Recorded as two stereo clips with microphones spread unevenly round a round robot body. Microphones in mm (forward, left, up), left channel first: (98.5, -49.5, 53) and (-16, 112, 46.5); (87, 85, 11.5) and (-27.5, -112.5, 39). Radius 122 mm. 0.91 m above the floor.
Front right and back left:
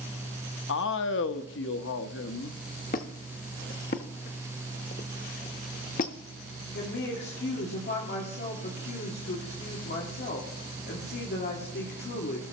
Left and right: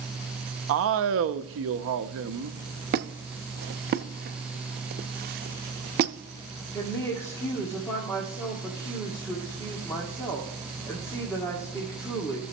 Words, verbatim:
I'll heel haul him. It may excuse if I myself accuse to excuse myself, and see that I speak truly.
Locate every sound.
0.7 s a man speaking: 85° right, 0.9 m
2.9 s a squeak: 100° right, 0.6 m
6.7 s a woman speaking: 20° right, 1.9 m